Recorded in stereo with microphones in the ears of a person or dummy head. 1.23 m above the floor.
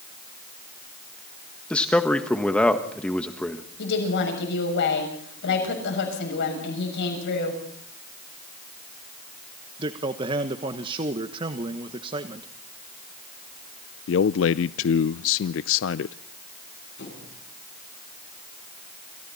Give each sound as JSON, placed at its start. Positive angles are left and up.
{"t": 1.7, "sound": "a man speaking", "side_deg": 5, "distance_m": 1.3}
{"t": 3.8, "sound": "a woman speaking", "side_deg": 65, "distance_m": 7.0}
{"t": 9.8, "sound": "a man speaking", "side_deg": -25, "distance_m": 1.2}
{"t": 14.1, "sound": "a man speaking", "side_deg": 65, "distance_m": 0.5}
{"t": 17.0, "sound": "a squeak", "side_deg": 65, "distance_m": 9.0}